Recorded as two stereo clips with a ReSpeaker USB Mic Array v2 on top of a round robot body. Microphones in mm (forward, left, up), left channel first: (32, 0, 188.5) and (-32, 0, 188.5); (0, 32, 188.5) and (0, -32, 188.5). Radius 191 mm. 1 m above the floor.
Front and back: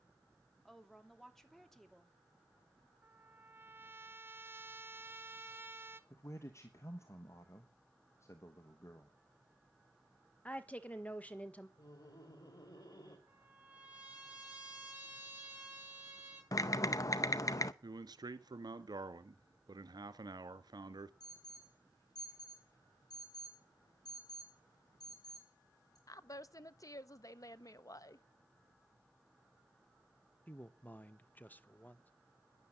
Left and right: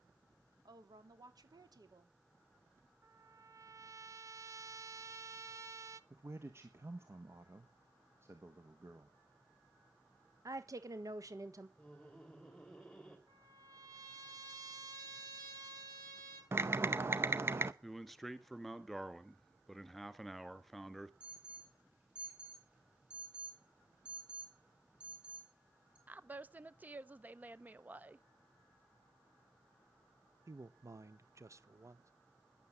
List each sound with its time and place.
0.7 s a woman speaking: 85° right, 3 m
3.0 s a trumpet: 125° right, 1.2 m
6.1 s a man speaking: 45° right, 1.8 m
10.4 s a woman speaking: 65° right, 1.9 m
11.8 s laughter: 10° left, 4 m
13.3 s a trumpet: 115° right, 8 m
16.5 s typing on a keyboard: 35° right, 0.6 m
17.8 s a man speaking: straight behind, 2 m
21.2 s an alarm: 20° right, 8 m
26.1 s a woman speaking: 25° right, 1.1 m
30.5 s a man speaking: 60° right, 1.3 m